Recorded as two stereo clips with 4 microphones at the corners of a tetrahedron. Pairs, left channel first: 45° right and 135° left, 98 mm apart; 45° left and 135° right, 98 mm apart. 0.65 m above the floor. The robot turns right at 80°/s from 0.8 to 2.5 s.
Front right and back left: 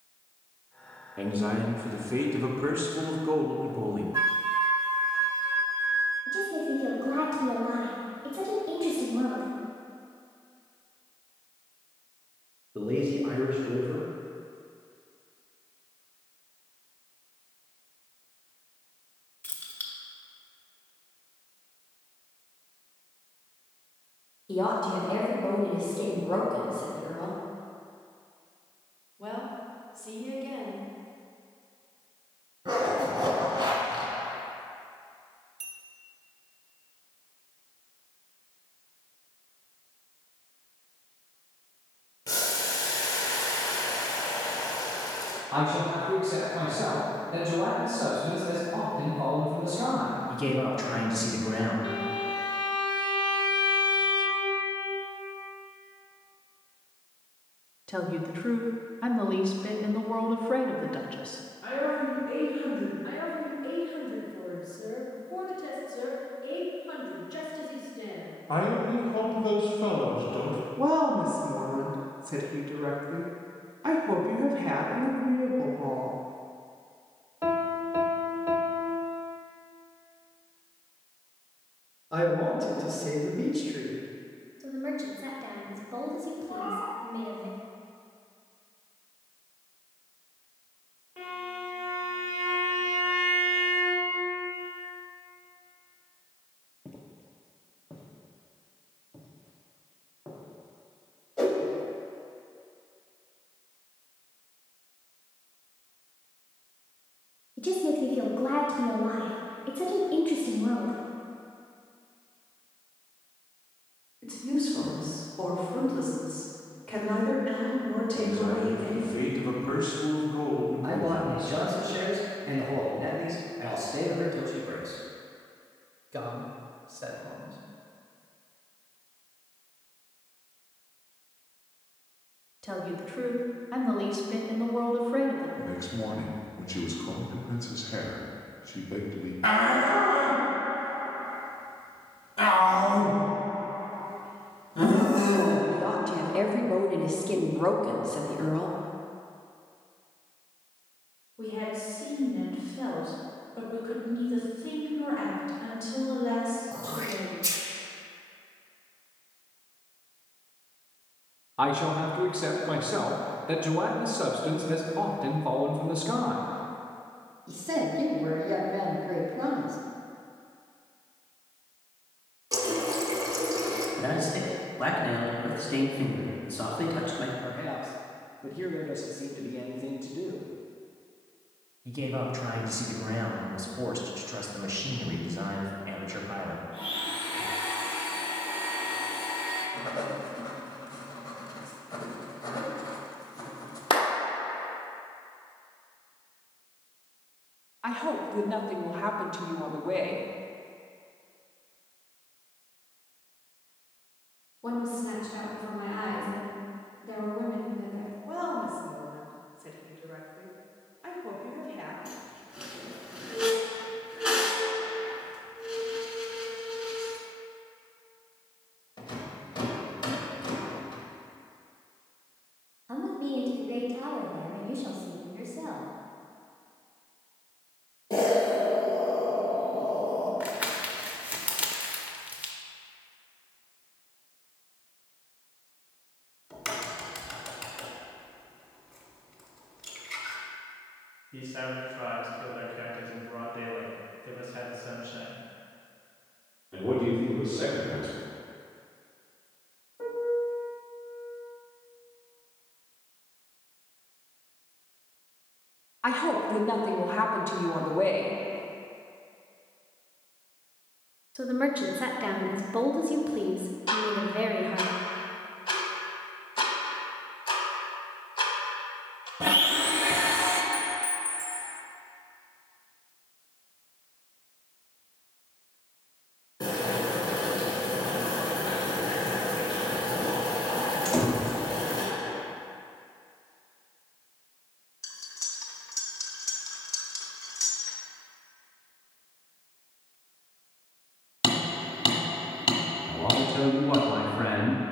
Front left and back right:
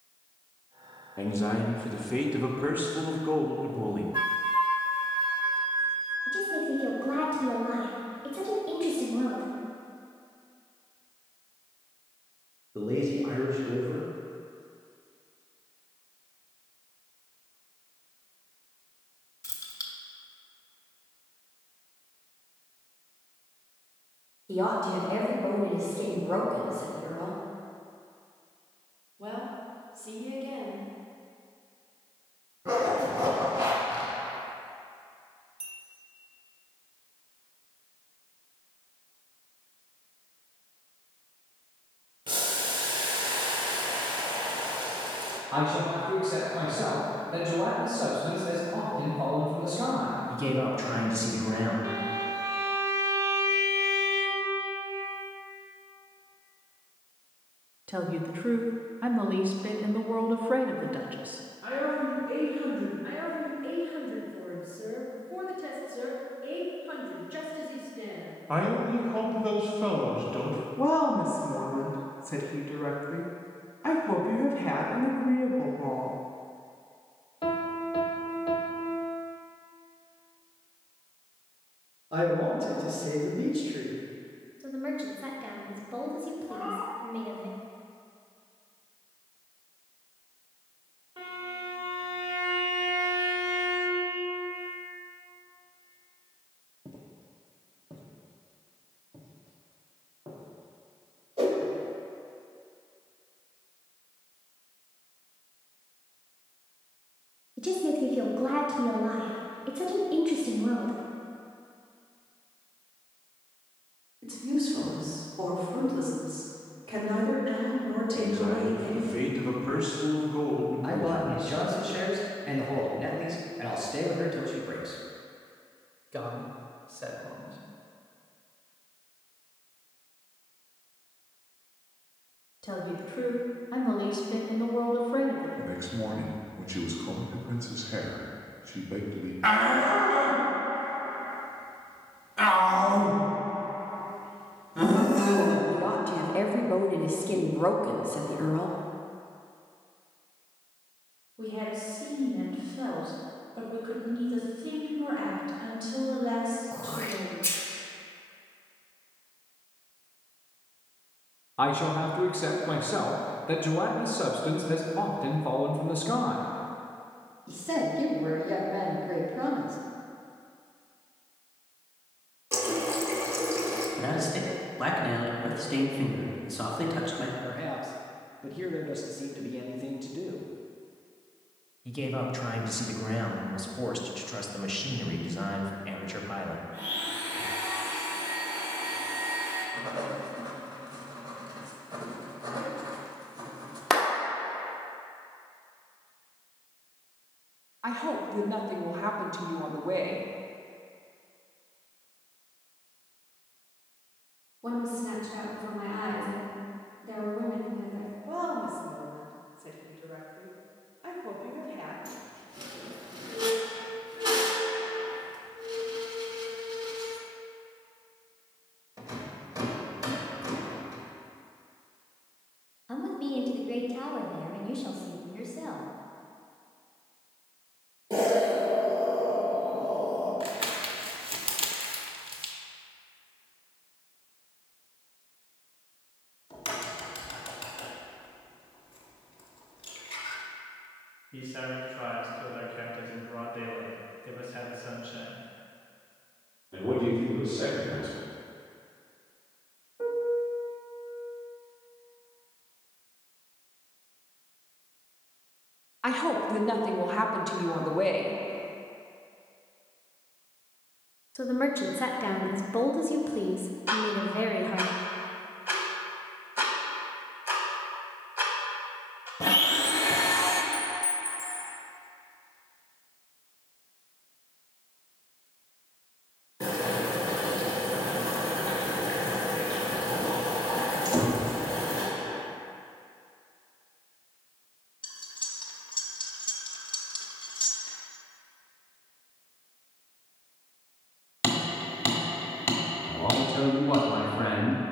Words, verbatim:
Anxiety for the fate of a purse full of gold and bullion. It just makes me feel glad to be alive. It's such an interesting world. The lazy Irish gopher? He ought to have every bone in his skin broken, said the Earl. Well, see you again. I shall have to accept myself that gelatinous substance has often fallen from the sky. He gave up trying to see the ground. Tell you the truth, I'm the least bit in the world afraid of the Duchess. I offer you eight hundred. I offer you eight hundred for him, sir. For the test, sir. Eight hundred, just as he stands. I only hope those fellows don't. Well, Miss Morland, said he directly, I hope you have had an agreeable ball. I wanted to save the beech tree. So the merchant sat down as bold as you please and made of him. It just makes me feel glad to be alive. It's such an interesting world. Its usefulness or fruitlessness can neither add nor take away any. The fate of a purse full of gold. I bought Miss Johnson shares and the whole of Netley's, and I'll stay with her till she breaks. Gone, said Holmes. Tell you the truth, I'm the least bit in the world afraid of it. The next morning, when she was combing the prince's hair, she begged to leave. Ow! Ow! He ought to have every bone in his skin broken, said the Earl. We had seen and felt, but we could neither think nor act until the last day. I shall have to accept myself that gelatinous substance has often fallen from the sky. He said you were a young man of great promise. That is thick, black-nailed, with stained finger, and softly touched my head. Perhaps, but here there doesn't seem to be anything to do. He gave up trying to see the ground and was forced to trust the machinery designed for amateur pilot. I hope that nothing will happen to you on the way. One was snatched out from my eyes, and there were women in there. Well, Miss Morland, said he directly, I hope you have had. Come with me into the great tower, then, and you shall see for yourself. These savage tribes killed their captives in broad daylight. They must have the sunshine. And what do you think of the second answer? I hope that nothing will happen to you on the way. So the merchant sat down as bold as you please and made a very hard. I'll tell you what, my friend.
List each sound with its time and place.
1.2 s a man speaking: 65° left, 0.6 m; by 4.0 s 170° left, 0.6 m
4.1 s a flute: 165° right, 1.5 m
6.3 s a woman speaking: 160° left, 0.8 m
12.8 s a man speaking: 165° right, 0.8 m
19.4 s keys jangling: 10° left, 0.7 m
24.5 s a woman speaking: 80° right, 2.0 m
29.2 s a woman speaking: 135° right, 1.6 m
32.6 s a zipper: 175° left, 1.4 m
35.6 s a bell: 50° left, 1.1 m
42.3 s boiling: 100° right, 0.7 m
45.5 s a man speaking: 175° right, 1.2 m
50.3 s a man speaking: 130° right, 1.3 m
51.8 s a violin: 85° right, 0.5 m
57.9 s a woman speaking: 95° right, 0.5 m
61.6 s a woman speaking: 100° right, 1.3 m
63.0 s a woman speaking: 75° right, 1.4 m
68.5 s a man speaking: 60° right, 0.9 m
70.8 s a woman speaking: 105° left, 0.7 m
77.4 s a piano: 70° left, 0.5 m
82.1 s a man speaking: 135° right, 1.4 m
84.6 s a woman speaking: 160° left, 0.9 m
86.5 s a cat meowing: 45° right, 0.8 m
91.2 s a violin: 155° right, 2.0 m
96.8 s footsteps: 125° right, 0.9 m; by 101.8 s 130° right, 3.5 m
101.4 s a whoosh: 130° right, 1.3 m
107.6 s a woman speaking: 75° right, 0.7 m
114.2 s a woman speaking: 120° right, 2.0 m
118.1 s a man speaking: 55° right, 1.2 m
120.8 s a man speaking: 145° left, 1.0 m
126.1 s a man speaking: 170° left, 0.9 m
132.6 s a woman speaking: 40° left, 1.0 m
135.6 s a man speaking: 85° right, 0.8 m
139.4 s a shout: 50° right, 2 m
145.7 s a woman speaking: 15° left, 0.6 m
151.4 s a woman speaking: 105° right, 1.7 m
156.7 s throat clearing: 100° left, 0.6 m
161.6 s a man speaking: 85° left, 0.6 m
167.5 s a woman speaking: 170° left, 1.2 m
172.5 s a running tap: 170° left, 0.6 m
174.0 s a man speaking: 50° right, 1.0 m
177.4 s a man speaking: 45° right, 0.6 m
181.8 s a man speaking: 130° left, 0.8 m
186.7 s a blender: 70° right, 2.0 m
189.7 s writing: 90° right, 0.8 m
193.9 s a clap: 45° right, 1.2 m
197.8 s a woman speaking: 150° right, 0.6 m
204.6 s a woman speaking: 90° right, 1.8 m
208.2 s a woman speaking: 145° right, 1.3 m
212.1 s a squeak: 145° right, 0.8 m
219.0 s a rattle: 85° right, 0.9 m
222.9 s a woman speaking: 125° left, 0.9 m
228.1 s an explosion: 90° right, 1.9 m
230.4 s crumpling: 150° right, 0.6 m
236.5 s a crack: 40° left, 1.2 m
241.3 s a man speaking: 170° left, 1.4 m
246.7 s a man speaking: 135° right, 1.8 m
250.0 s a piano: 95° right, 1.1 m
256.0 s a woman speaking: 40° right, 0.6 m
261.4 s a woman speaking: 80° left, 0.5 m
263.9 s ticking: 70° right, 0.8 m
269.4 s a blender: 85° left, 0.6 m
270.7 s a clink: 50° right, 1.4 m
276.6 s boiling: 90° right, 2 m
281.1 s a door slam: 125° right, 0.9 m
285.0 s cutlery clinking: 10° left, 0.6 m
291.4 s hammering: 25° right, 1.3 m
293.1 s a man speaking: 15° left, 1.3 m